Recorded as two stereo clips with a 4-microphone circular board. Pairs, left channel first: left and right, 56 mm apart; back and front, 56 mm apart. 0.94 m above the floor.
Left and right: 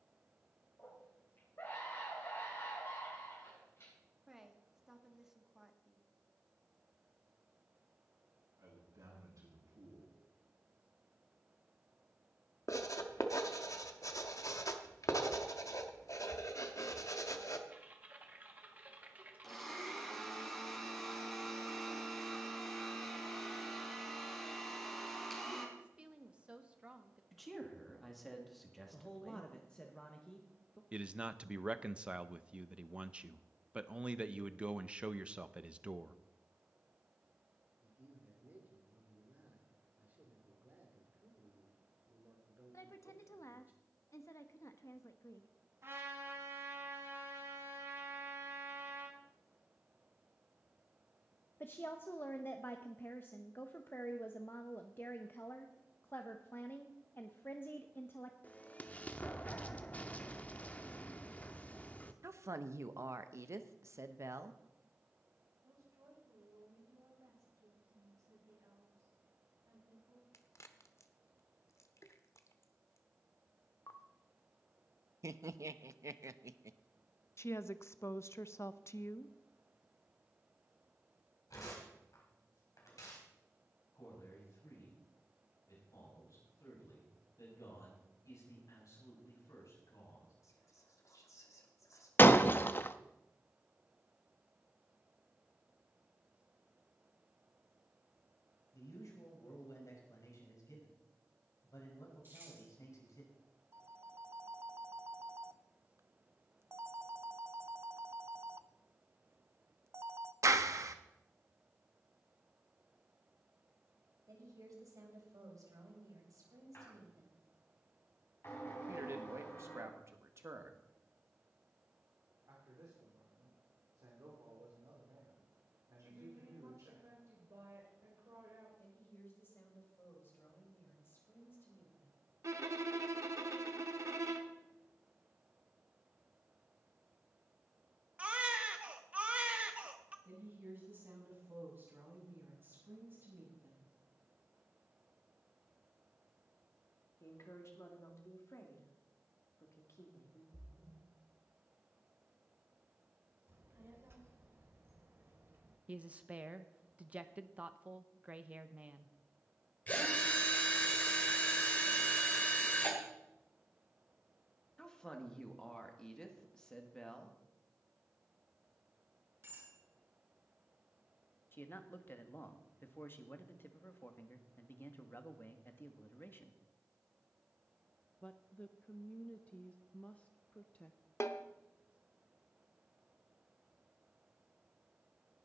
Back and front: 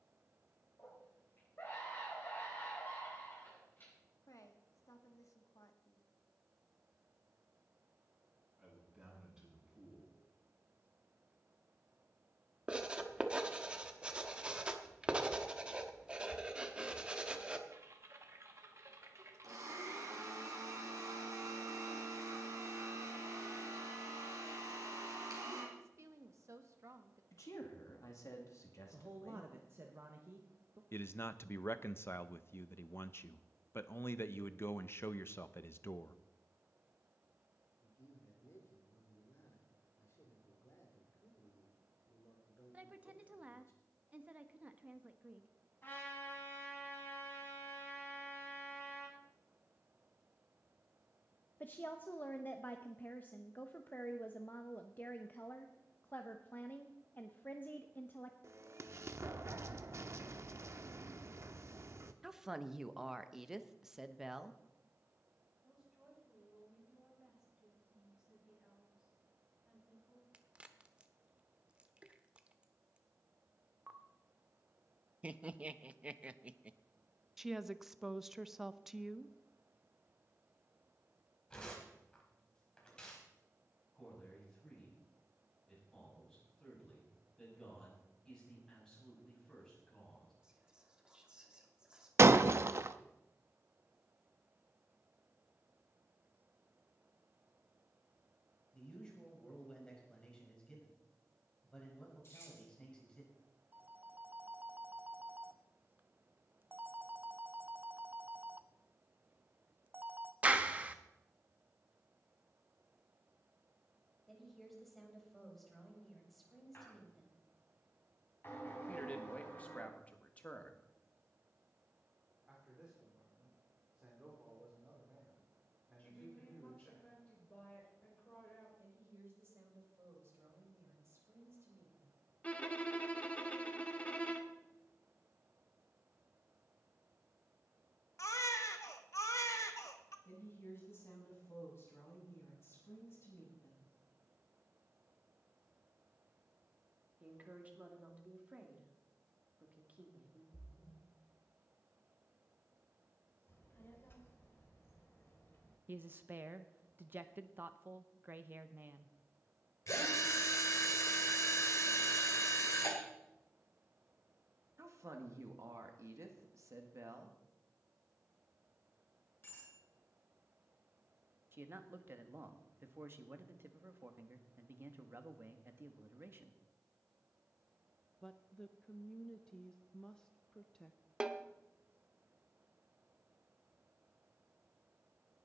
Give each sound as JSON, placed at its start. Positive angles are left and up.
{"t": 0.8, "sound": "a scream", "azimuth_deg": 130, "distance_m": 4.5}
{"t": 4.3, "sound": "a woman speaking", "azimuth_deg": -170, "distance_m": 1.6}
{"t": 8.6, "sound": "a man speaking", "azimuth_deg": -80, "distance_m": 9.5}
{"t": 12.7, "sound": "writing", "azimuth_deg": 70, "distance_m": 1.2}
{"t": 17.7, "sound": "typing on a keyboard", "azimuth_deg": -30, "distance_m": 1.5}
{"t": 19.4, "sound": "a blender", "azimuth_deg": 5, "distance_m": 4.0}
{"t": 25.8, "sound": "a woman speaking", "azimuth_deg": -20, "distance_m": 1.5}
{"t": 27.3, "sound": "a man speaking", "azimuth_deg": 180, "distance_m": 2.0}
{"t": 28.9, "sound": "a man speaking", "azimuth_deg": 20, "distance_m": 1.3}
{"t": 30.9, "sound": "a man speaking", "azimuth_deg": -155, "distance_m": 0.7}
{"t": 37.8, "sound": "a man speaking", "azimuth_deg": -145, "distance_m": 3.0}
{"t": 42.7, "sound": "a woman speaking", "azimuth_deg": 65, "distance_m": 0.8}
{"t": 45.8, "sound": "a trumpet", "azimuth_deg": -125, "distance_m": 8.5}
{"t": 51.6, "sound": "a woman speaking", "azimuth_deg": 130, "distance_m": 0.8}
{"t": 58.4, "sound": "an explosion", "azimuth_deg": 25, "distance_m": 0.8}
{"t": 62.2, "sound": "a woman speaking", "azimuth_deg": -80, "distance_m": 0.9}
{"t": 65.6, "sound": "a woman speaking", "azimuth_deg": -80, "distance_m": 8.0}
{"t": 70.3, "sound": "a crack", "azimuth_deg": 65, "distance_m": 1.0}
{"t": 75.2, "sound": "laughter", "azimuth_deg": -65, "distance_m": 0.6}
{"t": 77.4, "sound": "a woman speaking", "azimuth_deg": 85, "distance_m": 0.6}
{"t": 81.5, "sound": "tearing paper", "azimuth_deg": 105, "distance_m": 4.0}
{"t": 84.0, "sound": "a man speaking", "azimuth_deg": 100, "distance_m": 6.5}
{"t": 90.4, "sound": "whispering", "azimuth_deg": 75, "distance_m": 2.5}
{"t": 92.2, "sound": "breaking glass", "azimuth_deg": 40, "distance_m": 0.6}
{"t": 98.7, "sound": "a man speaking", "azimuth_deg": 105, "distance_m": 5.5}
{"t": 102.2, "sound": "keys jangling", "azimuth_deg": -140, "distance_m": 7.0}
{"t": 103.7, "sound": "a phone ringing", "azimuth_deg": -55, "distance_m": 0.5}
{"t": 110.4, "sound": "a clap", "azimuth_deg": -65, "distance_m": 1.0}
{"t": 114.3, "sound": "a woman speaking", "azimuth_deg": -95, "distance_m": 4.0}
{"t": 116.7, "sound": "a squeak", "azimuth_deg": 130, "distance_m": 4.5}
{"t": 118.9, "sound": "a man speaking", "azimuth_deg": -120, "distance_m": 1.7}
{"t": 122.5, "sound": "a man speaking", "azimuth_deg": -75, "distance_m": 3.0}
{"t": 126.0, "sound": "a woman speaking", "azimuth_deg": -120, "distance_m": 3.5}
{"t": 128.8, "sound": "a woman speaking", "azimuth_deg": 40, "distance_m": 4.0}
{"t": 132.4, "sound": "a violin", "azimuth_deg": -115, "distance_m": 1.2}
{"t": 138.2, "sound": "a baby crying", "azimuth_deg": -155, "distance_m": 1.3}
{"t": 140.2, "sound": "a woman speaking", "azimuth_deg": -140, "distance_m": 7.0}
{"t": 147.2, "sound": "a woman speaking", "azimuth_deg": 60, "distance_m": 2.5}
{"t": 150.5, "sound": "a splash", "azimuth_deg": -175, "distance_m": 3.5}
{"t": 153.5, "sound": "a child speaking", "azimuth_deg": -135, "distance_m": 2.5}
{"t": 155.9, "sound": "a woman speaking", "azimuth_deg": -35, "distance_m": 0.8}
{"t": 159.9, "sound": "a drill", "azimuth_deg": 150, "distance_m": 2.5}
{"t": 164.8, "sound": "a woman speaking", "azimuth_deg": 15, "distance_m": 1.7}
{"t": 169.4, "sound": "a bicycle bell", "azimuth_deg": -130, "distance_m": 9.0}
{"t": 171.5, "sound": "a man speaking", "azimuth_deg": 45, "distance_m": 1.3}
{"t": 178.2, "sound": "a woman speaking", "azimuth_deg": 120, "distance_m": 0.7}
{"t": 181.2, "sound": "a snare drum", "azimuth_deg": 70, "distance_m": 0.8}